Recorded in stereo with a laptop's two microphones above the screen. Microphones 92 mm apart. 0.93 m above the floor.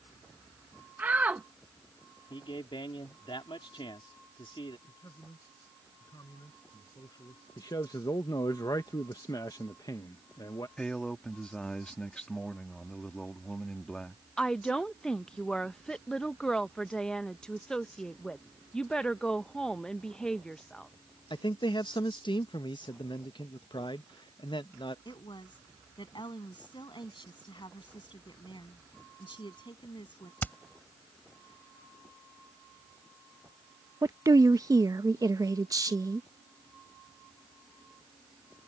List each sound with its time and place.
1.0 s a shout: 20° right (ahead or behind)
2.3 s a man speaking: 65° left (ahead or behind)
4.9 s a man speaking: 45° left (ahead or behind)
7.6 s a man speaking: 45° left (ahead or behind)
10.8 s a man speaking: 10° left (ahead or behind)
14.4 s a woman speaking: 10° left (ahead or behind)
21.3 s a man speaking: 60° left (ahead or behind)
25.1 s a woman speaking: 60° left (ahead or behind)
30.4 s hammering: 20° left (ahead or behind)
34.0 s a woman speaking: 40° right (ahead or behind)